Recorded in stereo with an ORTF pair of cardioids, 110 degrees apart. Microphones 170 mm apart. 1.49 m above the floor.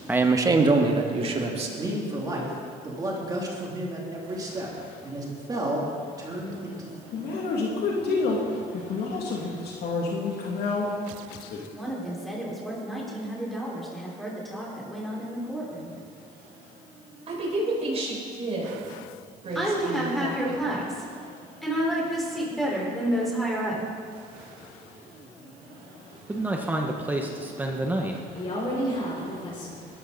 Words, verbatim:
I am ashamed only that you should have sleep for life. The blood gushed from him at every step, and as he fell, turned into... He matters a good deal. It could also be as far as when we come out. One of them said it was worth nineteen hundred dollars to have heard the talk that went on in the courtroom. I begin to think she did. I only have half your class, and I like this seat better than those higher up. Couldn't I find a place to spend the night? We already have.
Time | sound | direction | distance
0.1 | a man speaking | 10° right | 1.4 m
1.8 | a man speaking | 20° right | 3.5 m
7.1 | a man speaking | 70° left | 2.5 m
11.7 | a woman speaking | straight ahead | 5.5 m
17.3 | a woman speaking | 40° right | 6.5 m
19.6 | a woman speaking | straight ahead | 5 m
26.3 | a man speaking | 10° right | 1.4 m
28.3 | a woman speaking | 30° left | 6.5 m